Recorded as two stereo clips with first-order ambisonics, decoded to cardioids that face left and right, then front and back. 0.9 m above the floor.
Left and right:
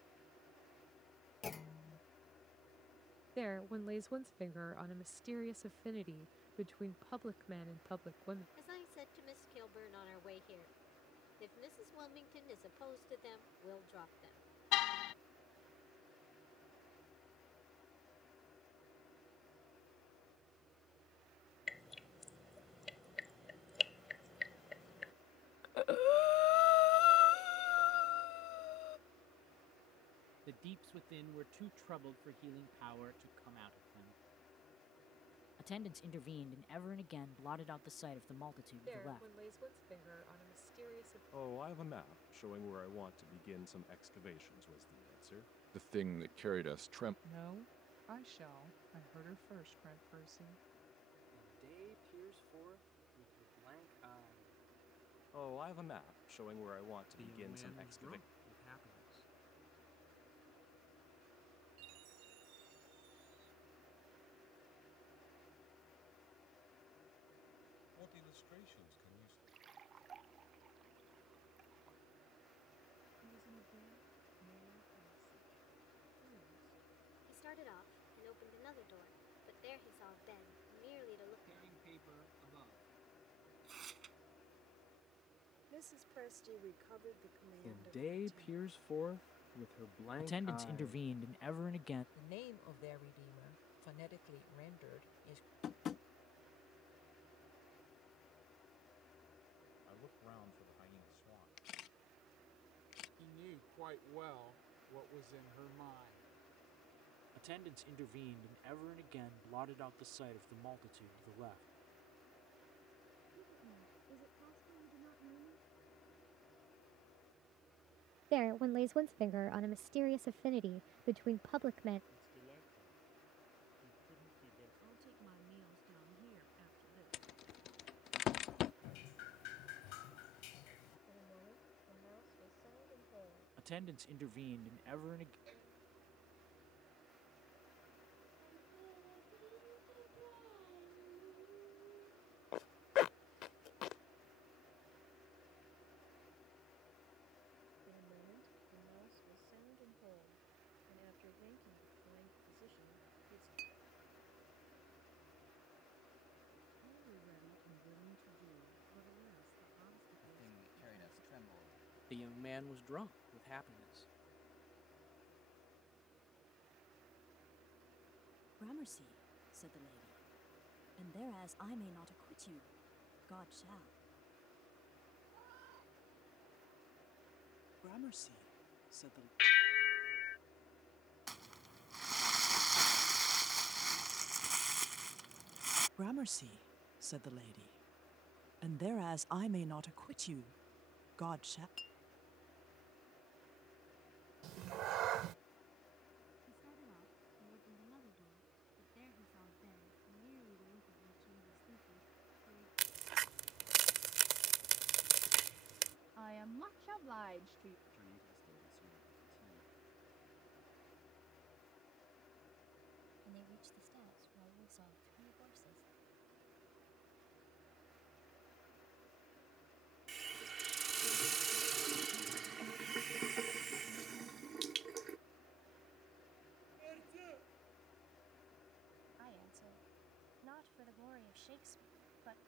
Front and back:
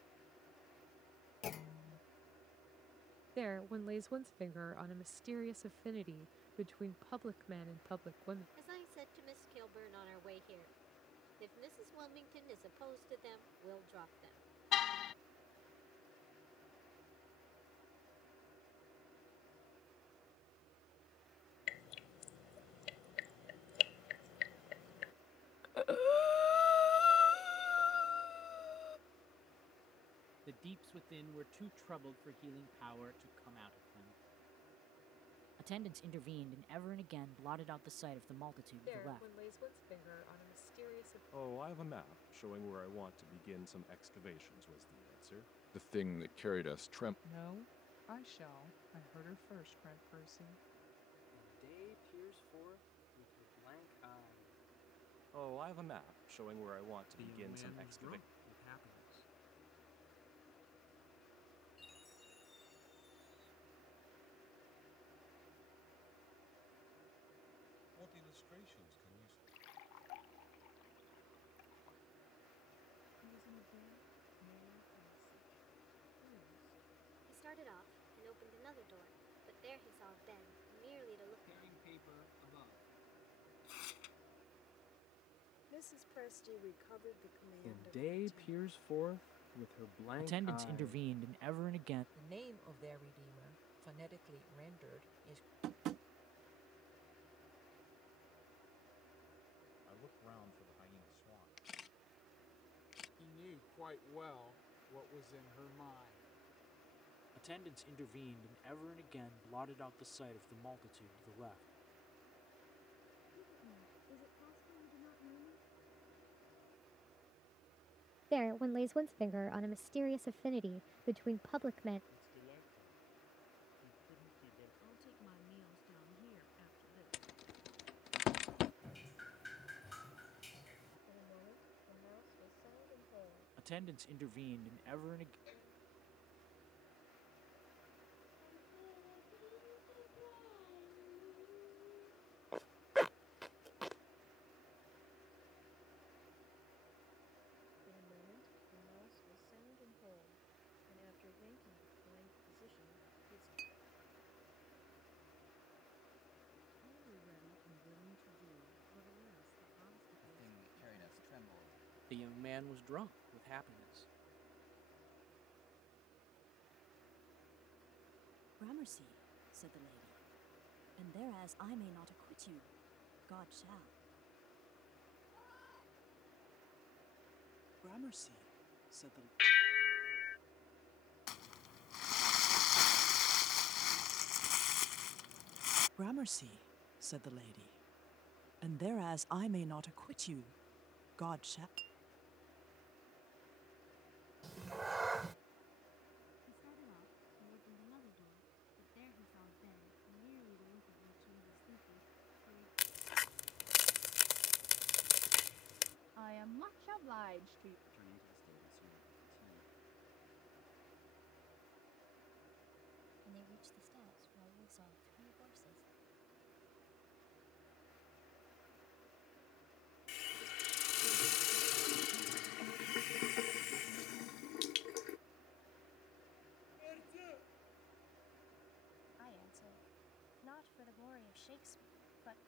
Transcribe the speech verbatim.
There, one lays one's finger on a mysterious affinity between public men and public women. As I said to Miss Kilburn on our way here, if Missus Wilmington is opposed to them, we'll drop them. The deeps within were too troubled for healing power to come out of them. Attendants intervened and ever and again blotted out the sight of the multitude there, to the left. One lays one's finger on a mysterious... Oh, I have a map showing where I want to begin some excavations, was the answer. The thing that carried us tremp... No, I shall. I heard her first, cried Percy. And day peers forth with her blank eye. Oh, I have a map showing where I want to the begin some excavations. With happiness. What illustrations can you see? He started off and opened another door, but there he saw Ben, merely to look at. Paper above. Missus Presty recovered the command and of day peers forth with her blank Attendants eye. Intervened and ever and again. The name of their Redeemer, phonetically rendered, is... Look round for the hyena swan. He knew quite well what was in her mind. Attendants intervened and ever and again blotted out the sight of the multitude to the left. Is it possible you do not know me? There, one lays one's finger on a mysterious affinity between public men. It's delightful. You couldn't keep it. I'll take my meals down here after this. Attendants intervened and ever and again. In a moment, the mouse was sound and whole, and after yanking the fine position, its all were ready and willing to do, nevertheless, the obstacle. The thing that carried us trembled. The young man was drunk with happiness. Gramercy, said the lady, and thereas I may not acquit you, God shall. Gramercy, said the Gramercy, said the lady, and thereas I may not acquit you, God shall. Obliged to returning to the stable soon after tea. When they reached the steps, Raoul saw three horses. I answered, not for the glory of Shakespeare, but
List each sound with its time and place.
1.4 s a clunk: 30° left
3.4 s a woman speaking: 165° right
8.6 s a woman speaking: 140° left
14.7 s a car horn: 55° left
21.7 s dripping: 15° left
25.6 s breathing: 65° left
30.5 s a man speaking: 105° right
35.6 s a man speaking: 150° left
38.9 s a woman speaking: 10° right
41.3 s a man speaking: 50° left
45.7 s a man speaking: 55° right
47.2 s a woman speaking: 45° right
51.3 s a man speaking: 35° right
55.3 s a man speaking: 140° left
57.2 s a man speaking: 10° left
61.8 s a chime: 80° right
68.0 s a man speaking: 85° left
69.5 s a splash: 25° right
73.2 s a woman speaking: 10° right
77.3 s a woman speaking: 115° left
81.5 s tearing paper: 25° right
85.7 s a woman speaking: 35° right
87.6 s a man speaking: 30° left
90.2 s a man speaking: 160° left
92.2 s a woman speaking: 100° left
95.6 s tapping: 145° left
99.9 s a man speaking: 60° left
101.6 s a camera shutter: 60° left
103.2 s a woman speaking: 75° right
107.3 s a man speaking: 85° right
113.3 s a woman speaking: 45° right
118.3 s a woman speaking: 100° right
122.1 s a man speaking: straight ahead
124.8 s a woman speaking: 40° right
127.1 s a rattle: 45° left
128.8 s dripping: 85° left
131.1 s a woman speaking: 10° left
133.6 s a man speaking: 140° right
135.5 s a violin: 30° right
138.4 s singing: 40° right
142.5 s a zipper: 90° left
147.9 s a woman speaking: 90° right
153.6 s a clink: 125° right
156.8 s a woman speaking: 100° right
160.2 s a man speaking: 45° left
162.1 s a man speaking: 165° left
168.6 s a woman speaking: straight behind
175.3 s a cat meowing: 80° right
177.8 s a woman speaking: 90° left
179.4 s a bell: 50° left
181.3 s crumpling: 10° right
186.0 s a woman speaking: 135° right
191.8 s a clink: 165° left
194.4 s a cat meowing: 105° right
196.5 s a woman speaking: 5° left
202.8 s a crack: 45° right
206.2 s a woman speaking: 165° right
207.9 s a man speaking: 15° left
213.2 s a woman speaking: 120° right
220.1 s a hiss: 25° right
226.8 s a scream: 35° right
229.2 s a woman speaking: 55° right